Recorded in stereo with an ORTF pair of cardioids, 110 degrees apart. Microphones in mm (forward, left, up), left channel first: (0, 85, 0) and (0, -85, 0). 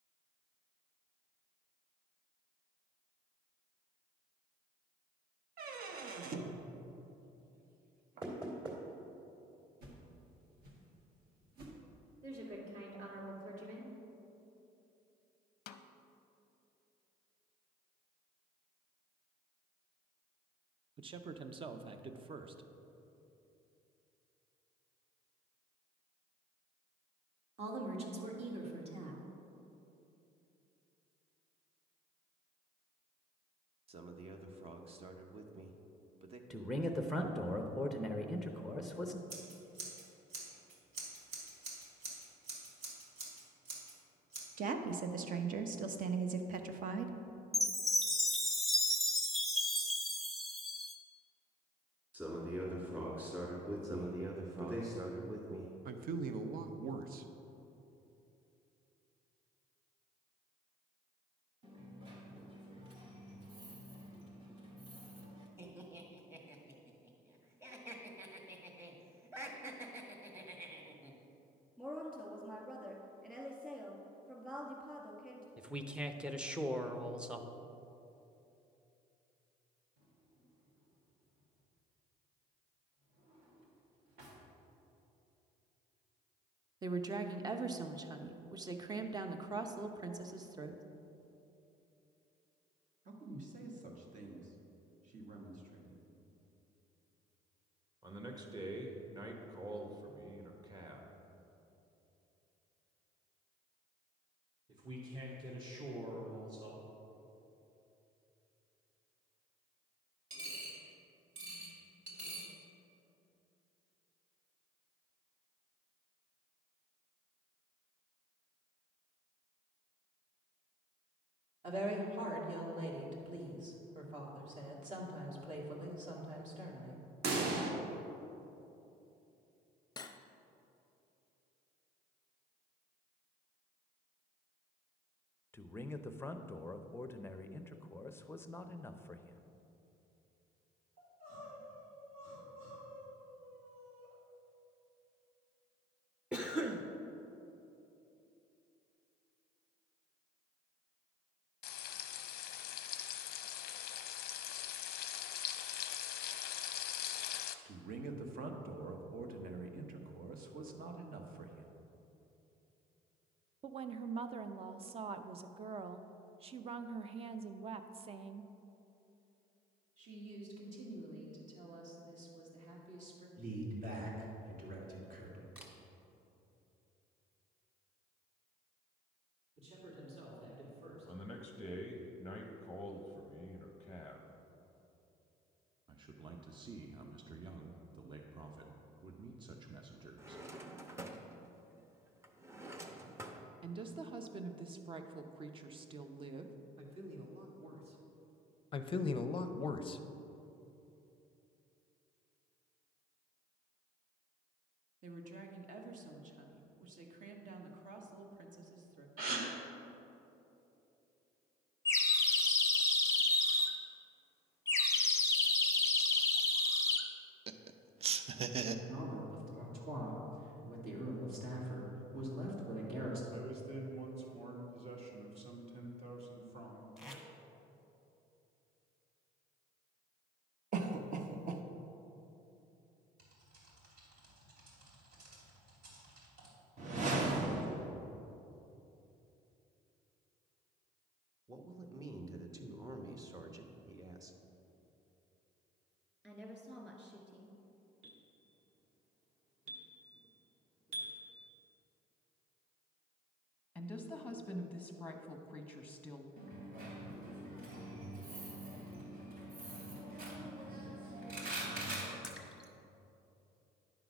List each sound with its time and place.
5.6 s a squeak: 60° right, 0.8 m
8.2 s knocking: 30° right, 2.5 m
9.8 s a whoosh: 65° right, 1.8 m
12.2 s a woman speaking: 60° right, 2.5 m
15.7 s a snare drum: 65° left, 0.5 m
21.0 s a man speaking: 35° right, 0.6 m
27.6 s a woman speaking: 40° right, 1.6 m
33.9 s a man speaking: 35° right, 0.8 m
36.5 s a man speaking: straight ahead, 0.6 m
39.3 s scissors: 65° right, 2 m
44.6 s a woman speaking: 55° right, 0.8 m
47.5 s a chime: straight ahead, 0.8 m
52.1 s a man speaking: 10° right, 2 m
53.8 s a man speaking: 20° right, 0.7 m
55.9 s a man speaking: 60° right, 0.6 m
61.6 s a dropped coin: 35° right, 1.5 m
65.6 s laughter: 15° right, 1.6 m
71.8 s a woman speaking: 5° right, 2 m
75.6 s a man speaking: 5° right, 0.6 m
80.0 s a drawer: 70° right, 2 m
86.8 s a woman speaking: 25° right, 0.7 m
93.0 s a man speaking: 50° right, 1.5 m
98.0 s a man speaking: 25° right, 1.3 m
104.7 s a man speaking: 30° right, 1.6 m
110.3 s a dropped coin: 60° right, 2.5 m
121.6 s a woman speaking: 50° right, 2.0 m
127.2 s a pop: 70° right, 1.4 m
130.0 s cutlery clinking: 25° left, 0.6 m
135.5 s a man speaking: 15° left, 0.5 m
141.0 s crying: 60° right, 3 m
146.3 s a cough: 5° right, 0.6 m
151.6 s frying: 70° left, 0.5 m
157.7 s a man speaking: 60° right, 1.0 m
163.6 s a woman speaking: 35° right, 0.5 m
170.0 s a woman speaking: 45° right, 2 m
173.4 s a man speaking: 55° right, 2.5 m
175.6 s a camera shutter: 5° right, 1.7 m
179.6 s a man speaking: 40° right, 2.5 m
181.1 s a man speaking: 10° left, 0.8 m
185.9 s a man speaking: 30° right, 0.6 m
190.2 s a drawer: 15° right, 0.8 m
193.6 s a woman speaking: 30° right, 0.7 m
196.8 s a man speaking: 40° right, 1.6 m
198.7 s a man speaking: 30° left, 0.5 m
205.0 s a woman speaking: 55° right, 1.1 m
209.2 s a gasp: 60° right, 1.6 m
211.8 s a bird: 15° left, 0.8 m
217.5 s laughter: 40° right, 0.5 m
218.8 s a man speaking: 65° right, 2.5 m
223.3 s a man speaking: 40° right, 1.7 m
227.0 s tape being pulled: 5° right, 1.3 m
230.7 s a cough: 50° right, 0.9 m
233.2 s typing on a keyboard: 65° right, 3 m
236.8 s a whoosh: 45° right, 1.3 m
241.5 s a man speaking: 20° right, 1.0 m
246.2 s a woman speaking: 5° right, 1.9 m
248.0 s a bell: 40° right, 1.3 m
253.8 s a woman speaking: 10° left, 0.9 m
256.4 s a dropped coin: 60° right, 3 m
262.2 s a splash: 5° right, 1.1 m